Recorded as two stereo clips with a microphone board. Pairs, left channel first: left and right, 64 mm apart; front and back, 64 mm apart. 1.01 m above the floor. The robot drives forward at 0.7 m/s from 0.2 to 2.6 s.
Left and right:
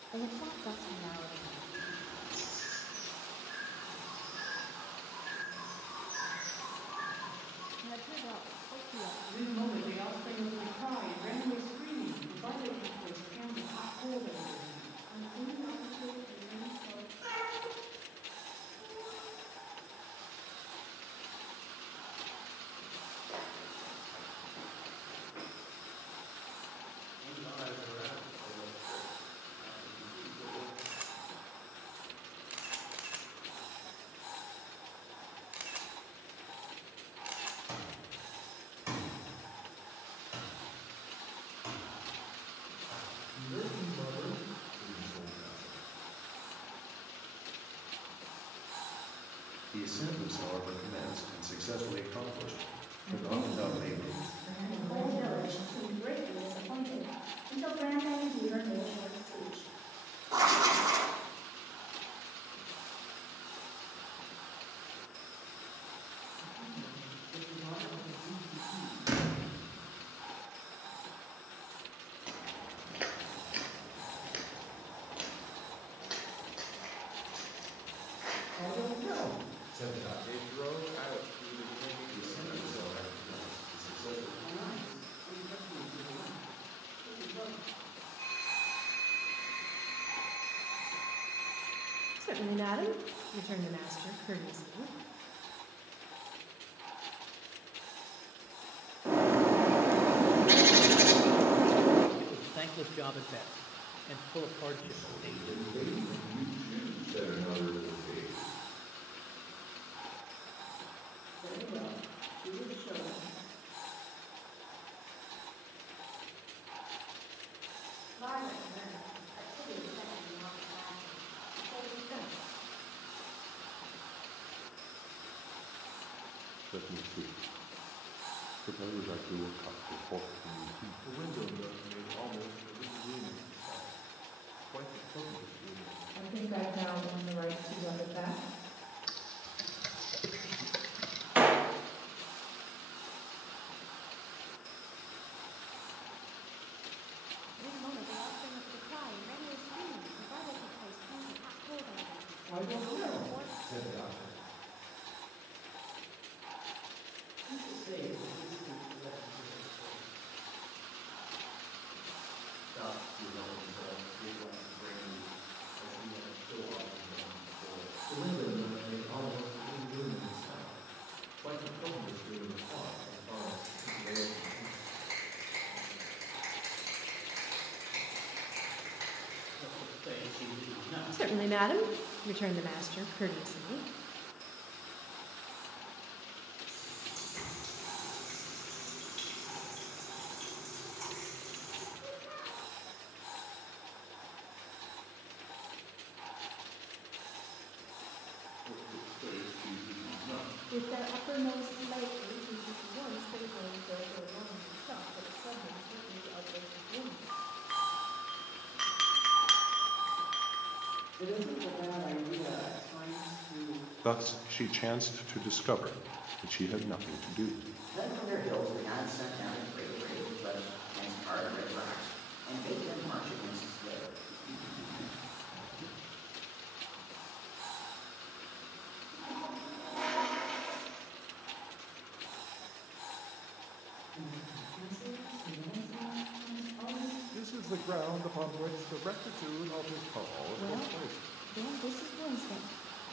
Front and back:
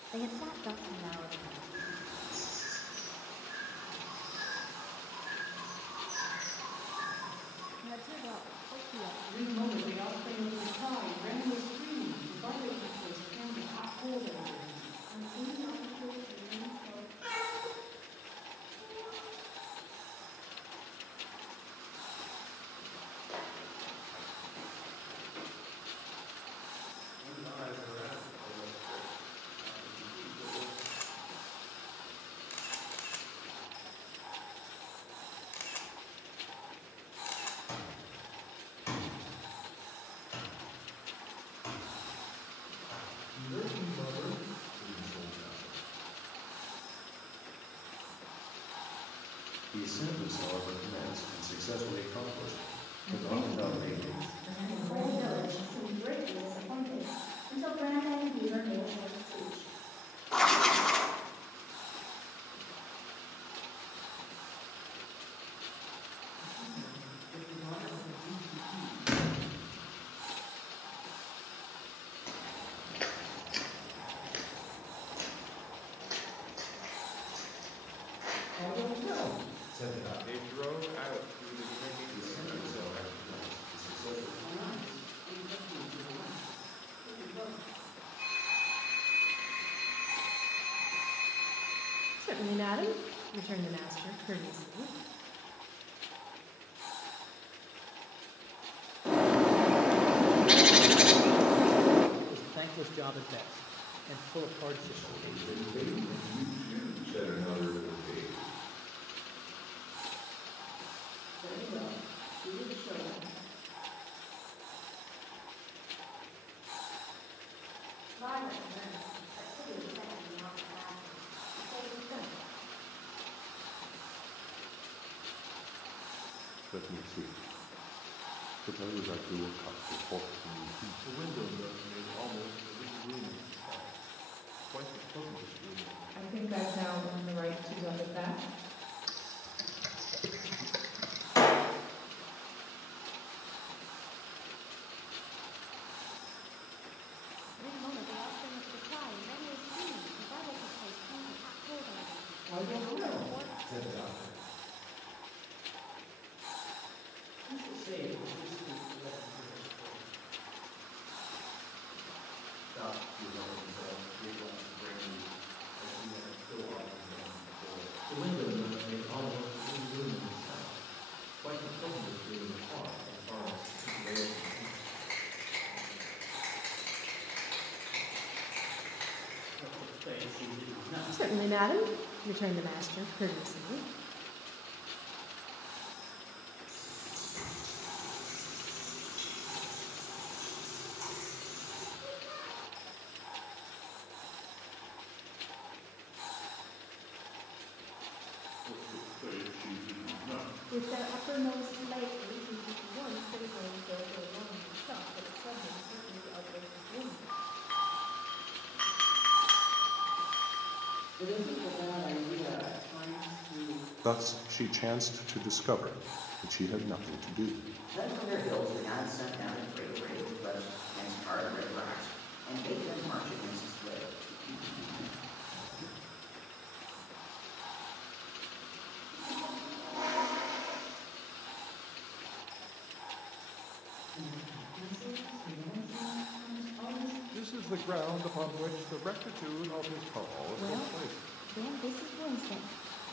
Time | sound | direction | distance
0.1 | a woman speaking | 75° left | 0.6 m
1.7 | a bird | 150° left | 3 m
7.8 | a woman speaking | 140° left | 0.6 m
9.3 | a woman speaking | 140° right | 2.5 m
15.1 | a woman speaking | 140° right | 4.5 m
17.2 | a cat meowing | 110° right | 1.9 m
23.3 | running footsteps | 90° right | 3 m
27.2 | a man speaking | 160° left | 2.5 m
30.8 | a camera shutter | 35° right | 0.9 m
37.7 | an alarm clock | 45° right | 2.5 m
43.3 | a man speaking | 35° right | 3 m
49.7 | a man speaking | 10° right | 1.7 m
53.1 | a woman speaking | 130° right | 1.6 m
54.6 | a woman speaking | 170° right | 3.5 m
60.3 | writing | 80° right | 1.0 m
66.4 | a man speaking | 5° right | 2.5 m
69.1 | a door slam | 105° right | 1.5 m
72.3 | footsteps | 25° right | 1.3 m
78.6 | a man speaking | straight ahead | 2.5 m
80.2 | a man speaking | 65° left | 1.1 m
82.1 | a man speaking | 155° right | 4 m
84.4 | a man speaking | 155° left | 2.5 m
88.2 | a phone ringing | 125° left | 1.7 m
92.2 | a woman speaking | 125° right | 0.8 m
99.0 | a bird | 115° right | 0.6 m
102.2 | a man speaking | 155° left | 0.5 m
104.8 | a man speaking | 55° right | 4 m
111.4 | a woman speaking | 50° left | 2 m
118.2 | a woman speaking | 160° right | 3.5 m
122.1 | a gasp | 160° left | 0.7 m
126.7 | a man speaking | 95° right | 0.5 m
131.1 | a man speaking | 110° left | 0.9 m
136.2 | a woman speaking | 90° left | 1.5 m
139.1 | typing on a keyboard | 165° left | 0.6 m
141.3 | a gunshot | 25° right | 0.8 m
147.6 | a woman speaking | 45° right | 0.8 m
152.5 | a man speaking | 175° left | 2.5 m
157.5 | a man speaking | 90° right | 4.5 m
162.7 | a man speaking | 120° right | 3.5 m
168.1 | a man speaking | 100° right | 3 m
173.6 | a finger snap | 65° right | 5 m
179.6 | a man speaking | 150° right | 1.7 m
181.1 | a woman speaking | 170° left | 0.7 m
186.7 | a running tap | 175° left | 4 m
192.0 | a child speaking | 165° right | 4.5 m
198.7 | a man speaking | 125° right | 1.7 m
200.7 | a woman speaking | 130° right | 0.7 m
202.2 | a woman speaking | 125° right | 1.2 m
207.3 | a doorbell | 15° right | 1.2 m
211.2 | a woman speaking | 50° left | 3 m
214.0 | a man speaking | 160° left | 0.6 m
217.9 | a man speaking | 50° right | 2.5 m
224.3 | a drawer | 155° left | 4 m
229.1 | a toilet flushing | 170° left | 0.8 m
234.1 | a woman speaking | 65° left | 3 m
237.3 | a man speaking | 105° right | 0.6 m
240.6 | a woman speaking | 55° left | 0.7 m